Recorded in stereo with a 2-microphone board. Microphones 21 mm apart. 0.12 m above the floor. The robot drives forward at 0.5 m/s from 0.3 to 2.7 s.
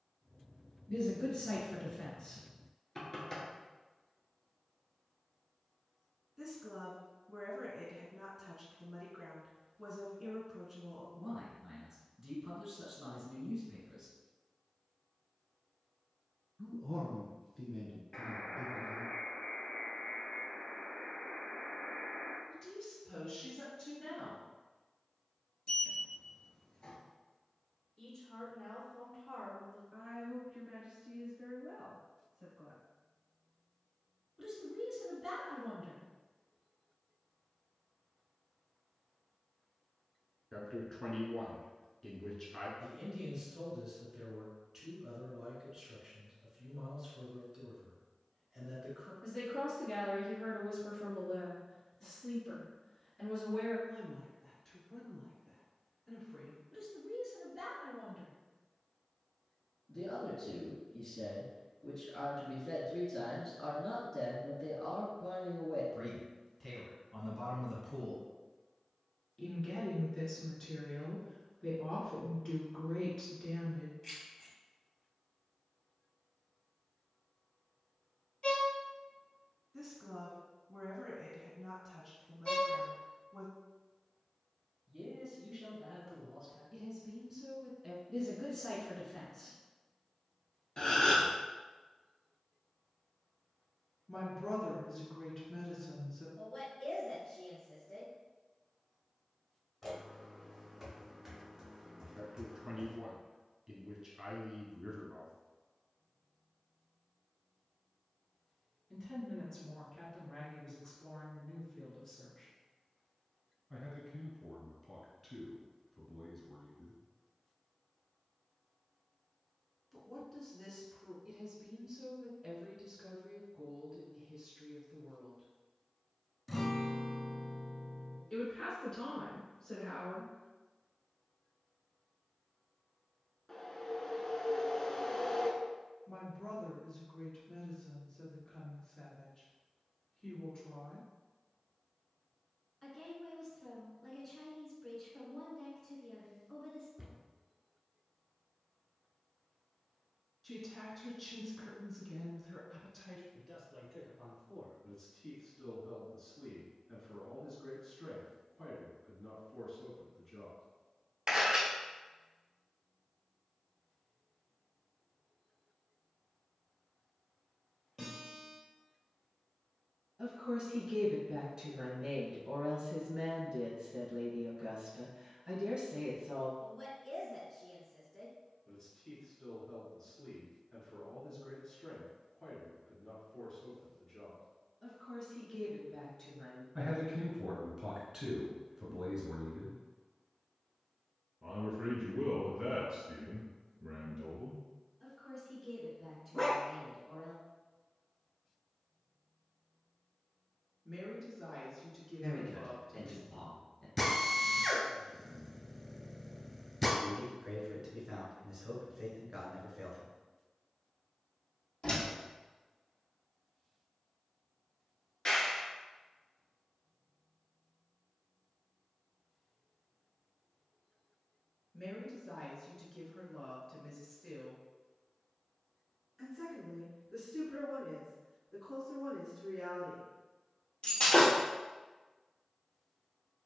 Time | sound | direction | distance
0.9 | a man speaking | 35° left (ahead or behind) | 1.9 m
3.0 | knocking | 30° left (ahead or behind) | 1.1 m
6.4 | a woman speaking | 15° right (ahead or behind) | 1.2 m
11.2 | a man speaking | 20° right (ahead or behind) | 1.3 m
16.6 | a man speaking | 10° left (ahead or behind) | 1.4 m
18.1 | a buzzer | 45° left (ahead or behind) | 0.8 m
22.5 | a woman speaking | 30° left (ahead or behind) | 1.9 m
25.7 | a sliding door | 55° left (ahead or behind) | 0.6 m
28.0 | a woman speaking | 20° left (ahead or behind) | 1.6 m
29.9 | a woman speaking | 40° right (ahead or behind) | 1.7 m
34.4 | a woman speaking | 20° right (ahead or behind) | 1.1 m
40.5 | a man speaking | 25° left (ahead or behind) | 1.1 m
42.8 | a man speaking | 20° right (ahead or behind) | 1.7 m
49.2 | a woman speaking | 30° left (ahead or behind) | 1.9 m
53.9 | a woman speaking | 25° left (ahead or behind) | 1.3 m
56.7 | a woman speaking | 5° right (ahead or behind) | 1.9 m
59.9 | a man speaking | 30° left (ahead or behind) | 1.9 m
65.9 | a man speaking | 10° left (ahead or behind) | 1.4 m
69.4 | a woman speaking | 35° left (ahead or behind) | 1.7 m
74.0 | keys jangling | 15° left (ahead or behind) | 2.0 m
78.4 | a violin | 65° left (ahead or behind) | 0.6 m
79.7 | a woman speaking | centre (ahead or behind) | 1.2 m
82.5 | a violin | 80° left | 1.9 m
84.9 | a man speaking | 25° right (ahead or behind) | 1.7 m
86.7 | a woman speaking | 20° right (ahead or behind) | 1.2 m
88.1 | a man speaking | 10° left (ahead or behind) | 1.1 m
90.8 | a gasp | 50° left (ahead or behind) | 0.9 m
94.1 | a woman speaking | 25° left (ahead or behind) | 1.5 m
96.4 | a woman speaking | 45° left (ahead or behind) | 1.9 m
99.8 | footsteps | 15° left (ahead or behind) | 1.7 m
102.2 | a man speaking | 30° right (ahead or behind) | 1.3 m
108.9 | a woman speaking | 30° left (ahead or behind) | 1.6 m
113.7 | a man speaking | 5° left (ahead or behind) | 1.1 m
119.9 | a woman speaking | 15° left (ahead or behind) | 1.2 m
121.2 | a woman speaking | 20° right (ahead or behind) | 1.1 m
126.5 | a guitar | 10° left (ahead or behind) | 0.7 m
128.3 | a woman speaking | 30° left (ahead or behind) | 1.4 m
133.5 | a whoosh | 30° left (ahead or behind) | 0.5 m
136.1 | a woman speaking | 50° left (ahead or behind) | 1.6 m
142.8 | a woman speaking | 20° left (ahead or behind) | 1.4 m
147.0 | a cupboard door | 15° right (ahead or behind) | 0.8 m
150.4 | a woman speaking | 10° left (ahead or behind) | 1.2 m
153.3 | a man speaking | 5° left (ahead or behind) | 1.9 m
154.8 | a man speaking | 25° left (ahead or behind) | 1.9 m
161.3 | a camera shutter | 40° right (ahead or behind) | 1.2 m
168.0 | a guitar | 5° left (ahead or behind) | 2.0 m
170.2 | a woman speaking | 45° right (ahead or behind) | 1.9 m
176.6 | a woman speaking | 20° left (ahead or behind) | 1.1 m
178.7 | a man speaking | 35° left (ahead or behind) | 1.5 m
184.8 | a woman speaking | 25° left (ahead or behind) | 1.4 m
186.8 | a man speaking | 20° right (ahead or behind) | 1.1 m
191.4 | a man speaking | 40° right (ahead or behind) | 1.6 m
195.0 | a woman speaking | 10° left (ahead or behind) | 1.7 m
196.3 | a dog barking | 20° left (ahead or behind) | 0.7 m
200.8 | a woman speaking | centre (ahead or behind) | 1.5 m
202.2 | a man speaking | 50° left (ahead or behind) | 1.8 m
204.0 | a drill | 10° left (ahead or behind) | 0.8 m
207.0 | a man speaking | 25° right (ahead or behind) | 1.3 m
211.8 | a door slam | 65° left (ahead or behind) | 1.9 m
215.2 | a clap | 45° left (ahead or behind) | 1.5 m
221.7 | a woman speaking | 30° left (ahead or behind) | 1.5 m
226.2 | a woman speaking | 5° right (ahead or behind) | 1.3 m
230.8 | breaking glass | 65° left (ahead or behind) | 1.5 m